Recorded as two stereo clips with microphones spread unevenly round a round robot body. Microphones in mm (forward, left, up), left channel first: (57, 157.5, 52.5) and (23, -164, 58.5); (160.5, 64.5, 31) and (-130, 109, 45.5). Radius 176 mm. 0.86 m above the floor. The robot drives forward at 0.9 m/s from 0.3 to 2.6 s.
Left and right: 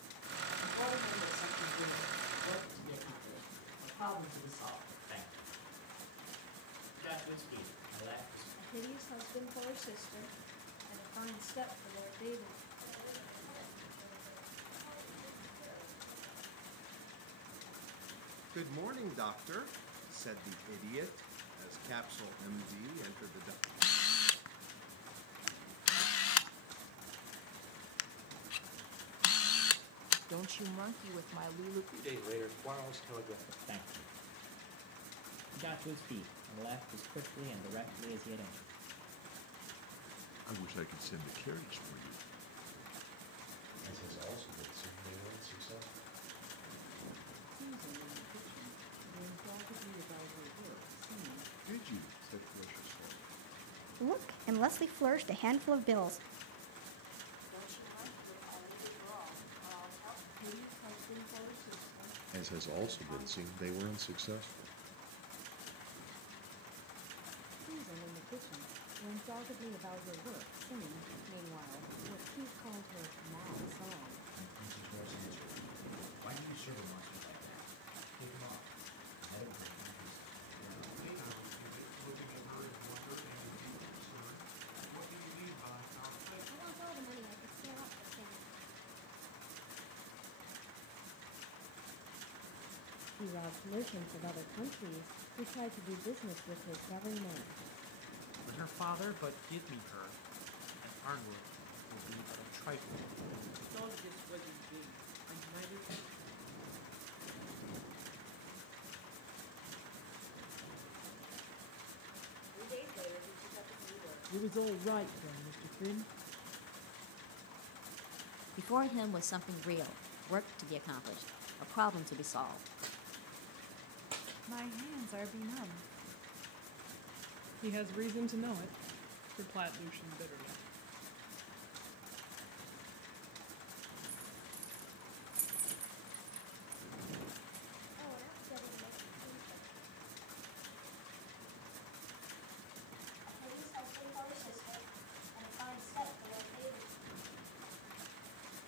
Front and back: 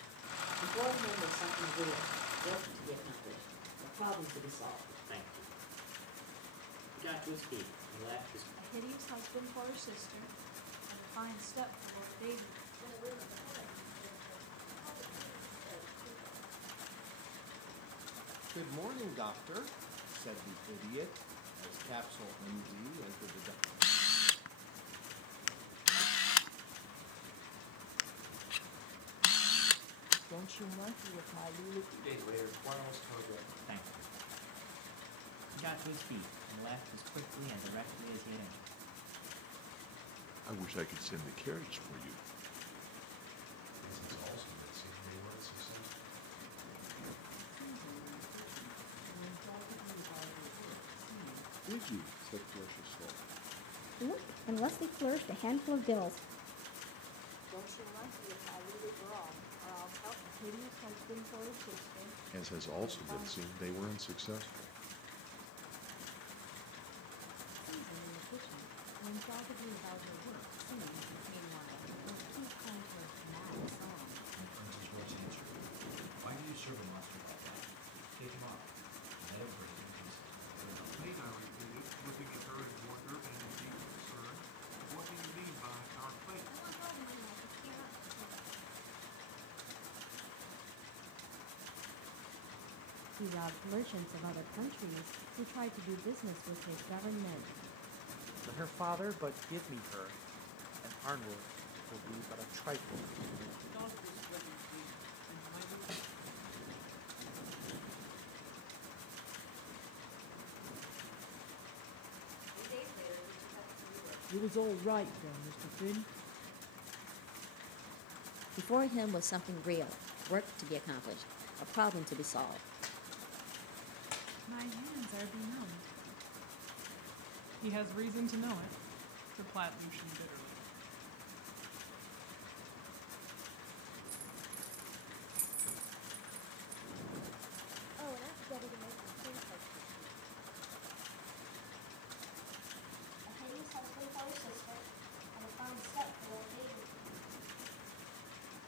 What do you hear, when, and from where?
0.6 s a woman speaking: 80° left, 3.5 m; by 4.8 s 110° left, 3.5 m
4.9 s a man speaking: 100° left, 9 m
8.6 s a woman speaking: 145° left, 1.9 m
12.8 s a woman speaking: 95° left, 8 m
18.6 s a man speaking: 120° right, 1.1 m
23.6 s a camera shutter: 35° left, 0.6 m
30.3 s a woman speaking: 70° right, 0.6 m
31.9 s a man speaking: 5° right, 3.5 m
33.5 s a man speaking: 165° right, 1.1 m
40.5 s a man speaking: 80° left, 0.9 m
43.8 s a man speaking: 30° right, 5 m
47.5 s a woman speaking: 40° right, 1.8 m
51.7 s a man speaking: 65° left, 1.2 m
54.0 s a woman speaking: 80° right, 0.6 m
57.5 s a woman speaking: 70° left, 3 m
60.2 s a woman speaking: 90° left, 1.8 m
62.3 s a man speaking: 90° right, 0.8 m
67.6 s a woman speaking: 15° right, 1.5 m
74.3 s a man speaking: 140° left, 4 m
81.0 s a man speaking: 85° left, 7.5 m
86.5 s a woman speaking: 25° right, 1.3 m
93.2 s a woman speaking: 155° left, 0.7 m
98.5 s a man speaking: 90° left, 1.1 m
103.6 s a woman speaking: 45° right, 1.7 m
105.9 s a snare drum: 80° left, 2.5 m
112.5 s a woman speaking: 15° left, 3.5 m
114.3 s a woman speaking: 40° left, 0.7 m
118.6 s a woman speaking: 50° left, 0.7 m
122.8 s footsteps: 20° right, 2.5 m
124.5 s a woman speaking: 175° right, 1.1 m
127.6 s a woman speaking: 160° right, 0.7 m
134.1 s keys jangling: 170° right, 3.5 m
138.0 s a woman speaking: 80° left, 1.5 m
143.3 s a woman speaking: 100° left, 9.5 m